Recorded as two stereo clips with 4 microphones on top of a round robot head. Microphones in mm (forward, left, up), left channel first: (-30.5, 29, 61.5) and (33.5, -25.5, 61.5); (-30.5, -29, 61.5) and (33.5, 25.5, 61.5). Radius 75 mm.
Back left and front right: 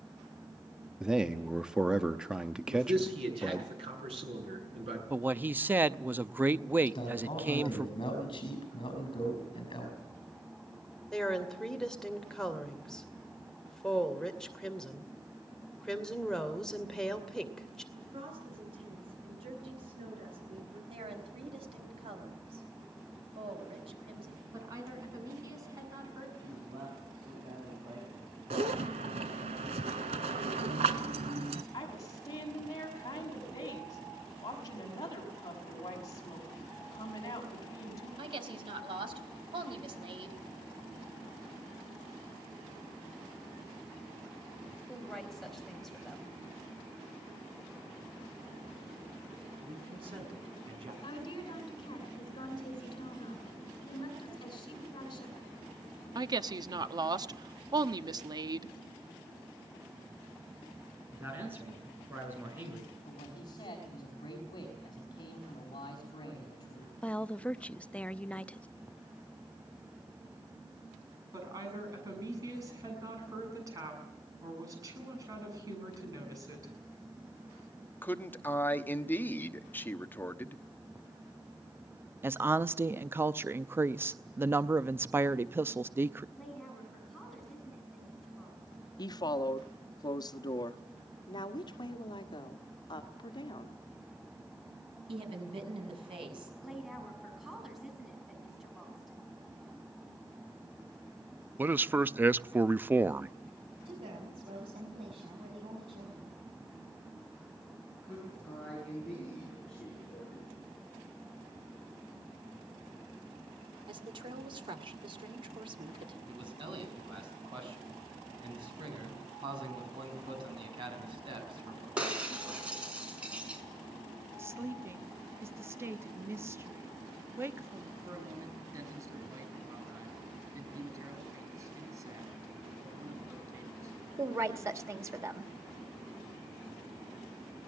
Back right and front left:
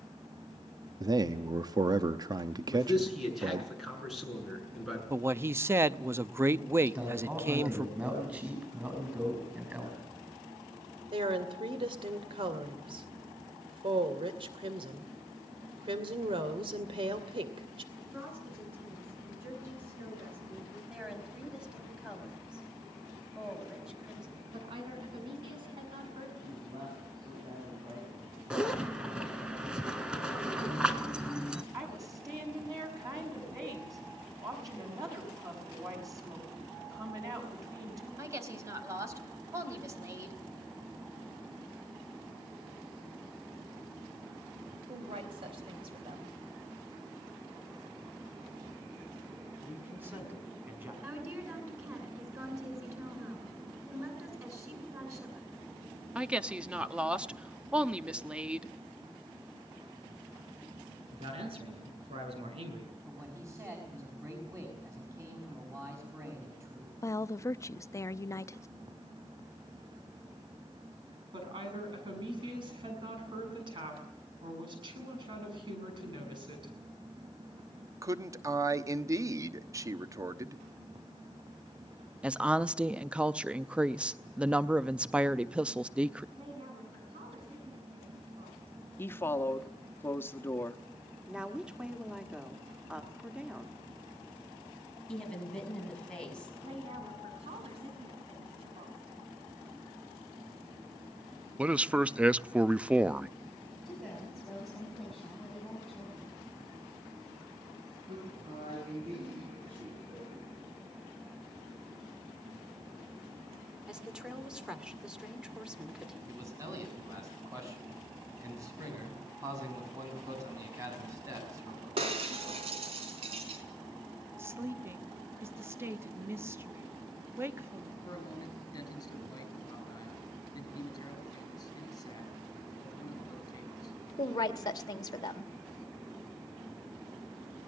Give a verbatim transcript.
They were forever trying to catch this, he attacked the copper cylinder. But, but what he said was of great weight as it came from mountain sheep, mountain goat, and elk. They are in three distinct colorings: full, rich crimson, crimson rose, and pale pink. Frost is intended to be drifting snow dust. They are in three distinct colorings: full, rich crimson. But either Epimetheus had not heard. I was standing there kind of dazed, watching another puff of white smoke coming out between two. I guess he's not lost, only mismade. Who writes such things for them? Our dear Doctor Ted has gone to his eternal home. He left us as sheep without a shepherd. I guess he's not lost, only mislaid. Not answering him, for I was more angry. But what he said was of great weight as it came from a wise brain of truth. By all the virtues they are united. But either Epimetheus had not heard the tap, or was too much out of humor to notice it. Couldn't I, indeed, she retorted. As honesty and culture increase, the number of inspired epistles decrease. He followed, closed the door. Now which way will I go, up or down? He had been bitten in the face. Lay down with her collars, isn't it? Let us first ask for reform. As the trail was fresh, the strange horseman could... It was Elliot who asked the question, and Springer, pausing with one foot on the academy steps. Sleeping is the state of mystery. Wakeful. For a moment, Denton stood white and hawk-eyed, and viewed Gerald Davis in his saddle, over one of the tables. Who writes such things for them?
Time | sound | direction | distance
1.0 | a man speaking | 40° left | 0.9 m
2.7 | a man speaking | 45° right | 7 m
5.1 | a man speaking | 10° left | 0.7 m
6.9 | a man speaking | 105° left | 6 m
11.1 | a woman speaking | 55° left | 2.5 m
17.9 | a woman speaking | 25° right | 10 m
20.9 | a woman speaking | 40° right | 5.5 m
24.5 | a woman speaking | 10° left | 6 m
26.4 | a man speaking | 5° right | 6.5 m
28.5 | a zipper | 40° right | 1.2 m
31.7 | a woman speaking | 90° left | 6.5 m
38.2 | a woman speaking | 15° right | 3.5 m
44.9 | a woman speaking | 55° left | 4.5 m
49.6 | a man speaking | 25° right | 6.5 m
51.0 | a woman speaking | 100° left | 7 m
56.1 | a woman speaking | 35° right | 1.2 m
61.1 | a man speaking | 25° left | 7 m
63.0 | a man speaking | 100° left | 4.5 m
67.0 | a woman speaking | 155° right | 0.6 m
71.3 | a woman speaking | 10° left | 8 m
78.0 | a man speaking | 80° left | 1.2 m
82.2 | a woman speaking | 20° right | 0.5 m
86.3 | a woman speaking | 50° left | 6.5 m
89.0 | a woman speaking | 165° left | 1.1 m
91.3 | a woman speaking | 120° left | 2.0 m
95.1 | a woman speaking | 60° right | 6.5 m
96.6 | a woman speaking | 45° left | 5 m
101.6 | a man speaking | 15° right | 0.5 m
103.8 | a woman speaking | 50° right | 5.5 m
108.0 | a man speaking | 60° left | 10 m
113.9 | a woman speaking | 40° right | 2.5 m
116.3 | a man speaking | 15° right | 7 m
122.0 | breaking glass | 35° left | 4.5 m
124.4 | a woman speaking | straight ahead | 1.4 m
128.0 | a man speaking | 90° right | 5.5 m
134.2 | a woman speaking | 95° right | 1.9 m